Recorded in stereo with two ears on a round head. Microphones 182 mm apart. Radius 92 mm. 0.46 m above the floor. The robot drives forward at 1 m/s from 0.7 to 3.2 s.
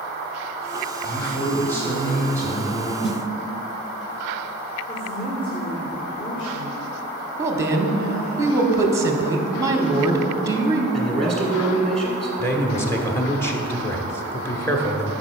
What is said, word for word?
Well then, we will put simply, my lord, do you read? And the rest of the regulations? Today you must take a hundred sheep to graze, but be careful that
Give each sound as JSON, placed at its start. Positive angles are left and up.
{"t": 1.0, "sound": "a man speaking", "side_deg": 15, "distance_m": 2.5}
{"t": 3.0, "sound": "a snare drum", "side_deg": -5, "distance_m": 0.7}
{"t": 4.9, "sound": "a woman speaking", "side_deg": 40, "distance_m": 1.5}
{"t": 7.4, "sound": "a woman speaking", "side_deg": -15, "distance_m": 0.8}
{"t": 10.9, "sound": "a man speaking", "side_deg": 0, "distance_m": 1.5}
{"t": 12.4, "sound": "a man speaking", "side_deg": 10, "distance_m": 0.8}